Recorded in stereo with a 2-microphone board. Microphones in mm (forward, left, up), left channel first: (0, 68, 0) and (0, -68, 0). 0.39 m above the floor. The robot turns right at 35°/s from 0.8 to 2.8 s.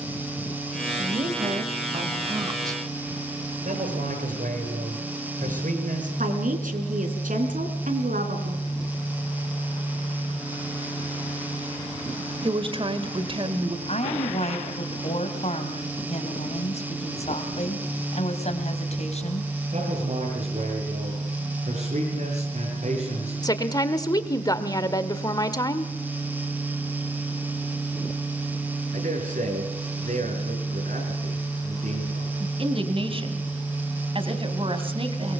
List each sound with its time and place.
1.0 s a woman speaking: 95° right, 2.0 m; by 2.8 s 30° right, 2.0 m
3.6 s a man speaking: 75° right (ahead or behind), 8 m
6.2 s a woman speaking: 75° right (ahead or behind), 4 m
12.4 s a woman speaking: 40° right (ahead or behind), 1.8 m
13.9 s a woman speaking: 55° left (ahead or behind), 2.5 m
19.7 s a man speaking: 60° right (ahead or behind), 6.5 m
23.4 s a woman speaking: 25° left (ahead or behind), 1.3 m
28.9 s a man speaking: 75° right (ahead or behind), 6 m
32.4 s a woman speaking: 40° right (ahead or behind), 2.5 m